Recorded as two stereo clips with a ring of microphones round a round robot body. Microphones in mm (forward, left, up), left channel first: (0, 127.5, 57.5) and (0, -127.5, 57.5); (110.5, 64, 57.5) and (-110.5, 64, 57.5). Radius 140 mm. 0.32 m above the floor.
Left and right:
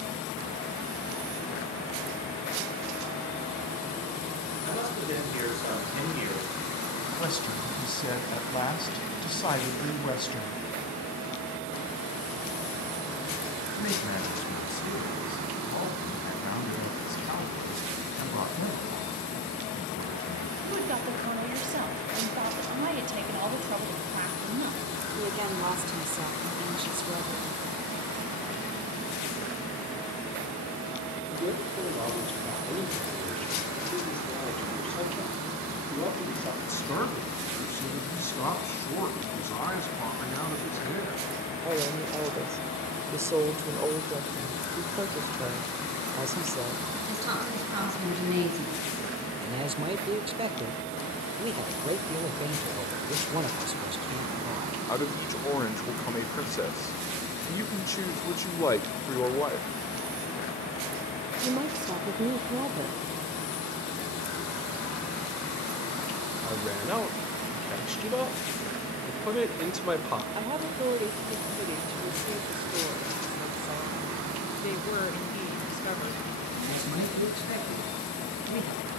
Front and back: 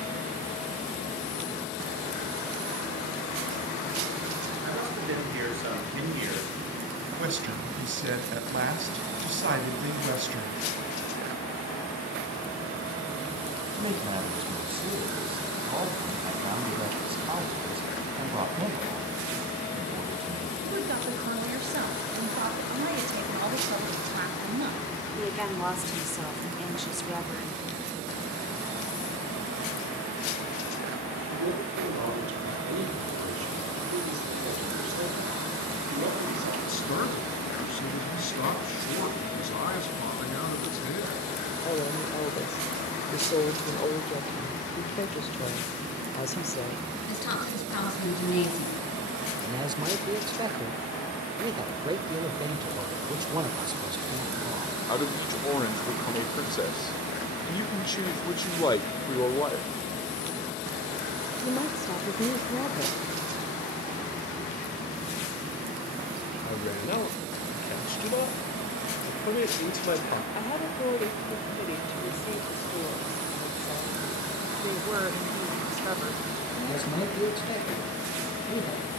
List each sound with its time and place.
4.6 s a man speaking: 155° left, 7.5 m
7.2 s a man speaking: 160° left, 3 m
13.7 s a man speaking: 120° left, 3.5 m
20.6 s a woman speaking: 145° right, 2 m
25.2 s a woman speaking: 90° right, 1.5 m
31.2 s a man speaking: 175° left, 8 m
36.6 s a man speaking: 10° left, 3.5 m
41.6 s a woman speaking: 20° right, 1.0 m
47.1 s a woman speaking: 15° right, 8 m
49.4 s a man speaking: 130° right, 1.1 m
54.9 s a man speaking: 35° left, 1.1 m
61.4 s a woman speaking: 45° right, 0.9 m
66.4 s a man speaking: 5° right, 1.2 m
70.3 s a woman speaking: 40° right, 1.1 m
74.6 s a woman speaking: 115° left, 0.9 m
76.5 s a man speaking: 70° left, 7 m